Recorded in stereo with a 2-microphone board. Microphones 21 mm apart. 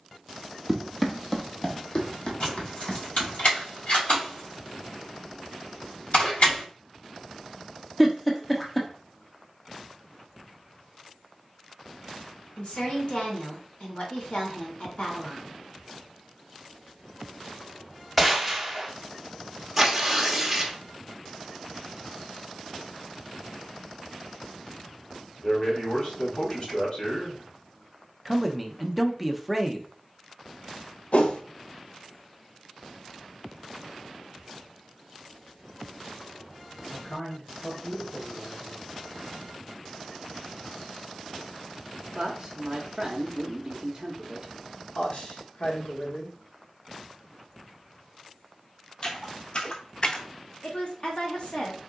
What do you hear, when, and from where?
0.7 s running footsteps: 10° right (ahead or behind), 0.8 m; by 3.4 s 65° left (ahead or behind), 1.7 m
2.4 s keys jangling: 80° left, 2.5 m
8.0 s a giggle: 5° left (ahead or behind), 0.9 m
12.6 s a woman speaking: 55° left (ahead or behind), 1.7 m
18.2 s a gunshot: 10° left (ahead or behind), 1.0 m
19.8 s tearing paper: 5° right (ahead or behind), 1.1 m
25.4 s a man speaking: 45° left (ahead or behind), 1.9 m
28.2 s a man speaking: centre (ahead or behind), 0.6 m
31.1 s a whoosh: 80° left, 0.8 m
36.9 s a man speaking: 45° left (ahead or behind), 2 m
42.1 s a man speaking: 35° right (ahead or behind), 0.8 m
45.0 s a man speaking: 60° left (ahead or behind), 1.4 m
49.0 s footsteps: 45° left (ahead or behind), 1.1 m; by 50.3 s 40° left (ahead or behind), 0.8 m
50.6 s a woman speaking: 60° left (ahead or behind), 1.4 m